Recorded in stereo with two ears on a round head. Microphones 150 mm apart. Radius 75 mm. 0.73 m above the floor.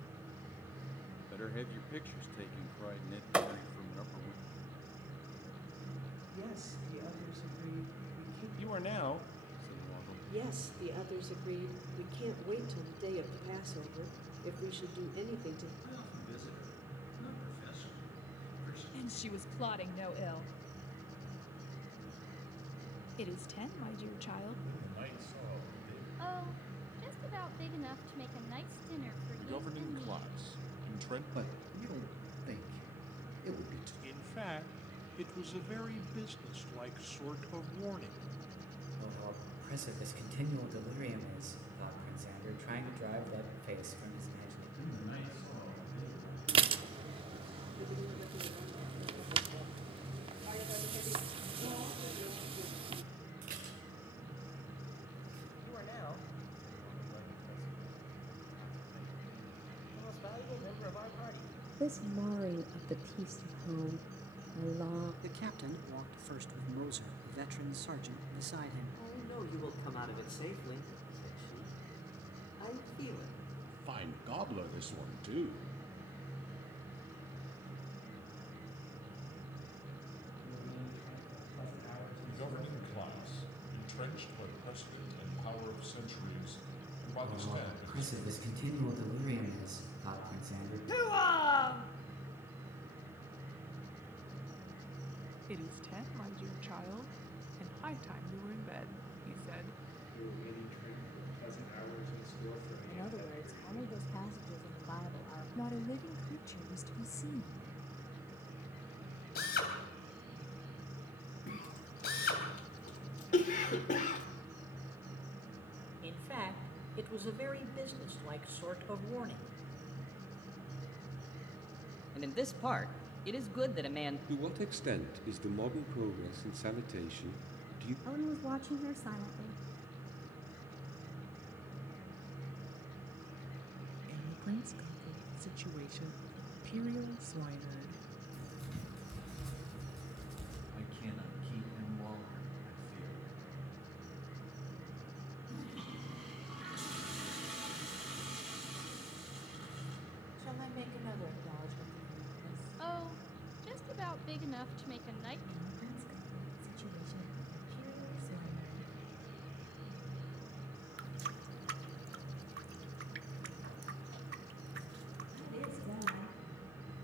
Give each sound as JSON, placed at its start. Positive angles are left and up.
{"t": 1.3, "sound": "a man speaking", "side_deg": 10, "distance_m": 0.9}
{"t": 3.3, "sound": "a thud", "side_deg": -5, "distance_m": 1.1}
{"t": 6.3, "sound": "a woman speaking", "side_deg": -20, "distance_m": 4.0}
{"t": 8.6, "sound": "a man speaking", "side_deg": 35, "distance_m": 1.0}
{"t": 10.3, "sound": "a woman speaking", "side_deg": -30, "distance_m": 2.0}
{"t": 15.8, "sound": "a man speaking", "side_deg": 85, "distance_m": 8.0}
{"t": 18.9, "sound": "a woman speaking", "side_deg": 40, "distance_m": 0.7}
{"t": 23.2, "sound": "a woman speaking", "side_deg": 40, "distance_m": 0.8}
{"t": 24.6, "sound": "a man speaking", "side_deg": -55, "distance_m": 4.0}
{"t": 26.2, "sound": "a woman speaking", "side_deg": -10, "distance_m": 1.0}
{"t": 29.4, "sound": "a man speaking", "side_deg": -30, "distance_m": 0.8}
{"t": 31.3, "sound": "a man speaking", "side_deg": -50, "distance_m": 1.7}
{"t": 34.0, "sound": "a man speaking", "side_deg": 0, "distance_m": 1.0}
{"t": 39.0, "sound": "a man speaking", "side_deg": -50, "distance_m": 4.0}
{"t": 44.8, "sound": "a man speaking", "side_deg": 80, "distance_m": 6.0}
{"t": 46.5, "sound": "dishes clattering", "side_deg": -30, "distance_m": 0.8}
{"t": 53.4, "sound": "dishes clattering", "side_deg": -50, "distance_m": 5.5}
{"t": 55.6, "sound": "a man speaking", "side_deg": 20, "distance_m": 2.5}
{"t": 61.8, "sound": "a woman speaking", "side_deg": -15, "distance_m": 0.8}
{"t": 65.2, "sound": "a man speaking", "side_deg": -70, "distance_m": 1.1}
{"t": 68.9, "sound": "a man speaking", "side_deg": 30, "distance_m": 2.0}
{"t": 73.7, "sound": "a man speaking", "side_deg": -30, "distance_m": 0.9}
{"t": 80.4, "sound": "a man speaking", "side_deg": 30, "distance_m": 5.0}
{"t": 82.2, "sound": "a man speaking", "side_deg": 35, "distance_m": 3.5}
{"t": 87.2, "sound": "a man speaking", "side_deg": -25, "distance_m": 6.5}
{"t": 90.9, "sound": "a shout", "side_deg": 25, "distance_m": 1.5}
{"t": 95.5, "sound": "a woman speaking", "side_deg": -10, "distance_m": 0.8}
{"t": 100.1, "sound": "a man speaking", "side_deg": 45, "distance_m": 10.0}
{"t": 102.9, "sound": "a woman speaking", "side_deg": 15, "distance_m": 0.7}
{"t": 105.5, "sound": "a woman speaking", "side_deg": 20, "distance_m": 0.8}
{"t": 109.3, "sound": "a drill", "side_deg": 60, "distance_m": 4.0}
{"t": 111.5, "sound": "a cough", "side_deg": 45, "distance_m": 2.5}
{"t": 116.0, "sound": "a man speaking", "side_deg": -10, "distance_m": 2.5}
{"t": 122.2, "sound": "a man speaking", "side_deg": 5, "distance_m": 0.9}
{"t": 124.3, "sound": "a man speaking", "side_deg": -50, "distance_m": 1.4}
{"t": 128.1, "sound": "a woman speaking", "side_deg": -15, "distance_m": 0.9}
{"t": 134.1, "sound": "a woman speaking", "side_deg": -55, "distance_m": 0.9}
{"t": 138.3, "sound": "writing", "side_deg": 0, "distance_m": 6.5}
{"t": 140.7, "sound": "a man speaking", "side_deg": -5, "distance_m": 5.5}
{"t": 145.5, "sound": "a toilet flushing", "side_deg": -5, "distance_m": 7.0}
{"t": 150.4, "sound": "a woman speaking", "side_deg": -20, "distance_m": 3.0}
{"t": 152.8, "sound": "a woman speaking", "side_deg": 0, "distance_m": 0.7}
{"t": 155.5, "sound": "a woman speaking", "side_deg": -70, "distance_m": 3.5}
{"t": 161.0, "sound": "a running tap", "side_deg": -70, "distance_m": 1.1}
{"t": 165.3, "sound": "a woman speaking", "side_deg": -60, "distance_m": 9.5}